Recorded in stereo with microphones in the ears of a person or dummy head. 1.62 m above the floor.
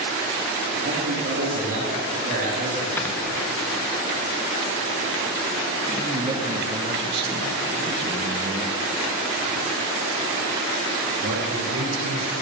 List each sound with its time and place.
0.8 s a man speaking: 50° right (ahead or behind), 5 m
3.0 s snoring: 10° left (ahead or behind), 1.6 m
5.9 s a man speaking: 35° right (ahead or behind), 1.1 m
11.2 s a man speaking: 85° right, 2 m